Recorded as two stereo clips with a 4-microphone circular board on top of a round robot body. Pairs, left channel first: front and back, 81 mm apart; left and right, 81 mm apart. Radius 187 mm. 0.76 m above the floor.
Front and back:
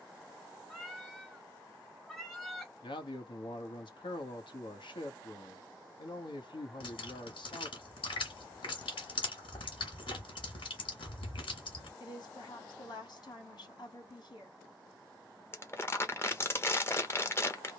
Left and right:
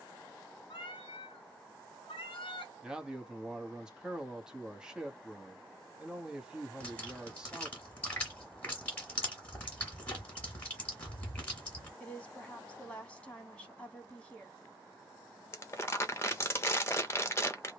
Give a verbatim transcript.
Now the open water runs parallel to our ship rowing and only a few hundred yards south. It is perhaps the last time I shall ever be here.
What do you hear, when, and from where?
0.7 s a cat meowing: 85° left, 0.9 m
2.8 s a man speaking: 10° right, 1.3 m
6.8 s dripping: 20° left, 1.8 m
12.0 s a woman speaking: 20° left, 2 m
15.5 s crumpling: 45° left, 1.2 m